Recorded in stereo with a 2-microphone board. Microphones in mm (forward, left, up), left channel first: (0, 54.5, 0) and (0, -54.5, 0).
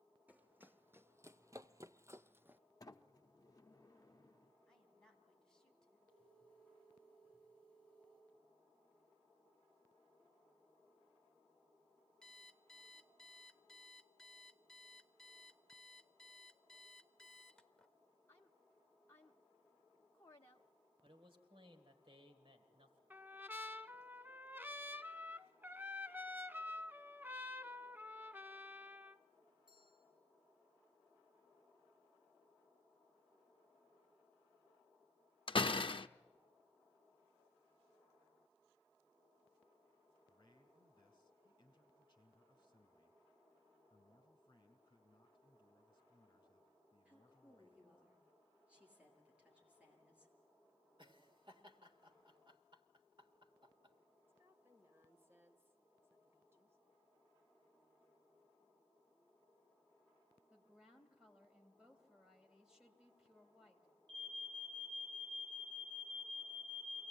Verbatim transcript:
But it was plain that they meant nothing. Arrayed in this, he entered the chamber of assembly. The mortal frame could not endure the splendors of the immortal How cool you are, she said with a touch of sadness. Stop the nonsense, said Peaches. The ground color in both varieties should be pure white.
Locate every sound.
0.3 s running footsteps: 15° right (ahead or behind), 1.1 m; by 2.6 s 20° right (ahead or behind), 0.8 m
2.8 s a sliding door: 35° left (ahead or behind), 0.6 m
4.7 s a woman speaking: 5° left (ahead or behind), 3.5 m
6.1 s a phone ringing: 15° left (ahead or behind), 5.5 m
12.2 s an alarm clock: 5° left (ahead or behind), 0.9 m
18.3 s a woman speaking: 25° left (ahead or behind), 0.8 m
21.0 s a man speaking: 55° right (ahead or behind), 1.9 m
23.1 s a trumpet: 20° right (ahead or behind), 0.6 m
29.7 s a bell: 5° right (ahead or behind), 4 m
35.5 s a door slam: 50° left (ahead or behind), 0.5 m
40.3 s a man speaking: 35° left (ahead or behind), 2 m
47.0 s a woman speaking: 10° right (ahead or behind), 7 m
51.0 s laughter: 50° right (ahead or behind), 1.6 m
54.3 s a woman speaking: 20° right (ahead or behind), 1.8 m
60.5 s a woman speaking: 5° right (ahead or behind), 3 m
64.1 s an alarm: 55° right (ahead or behind), 2.5 m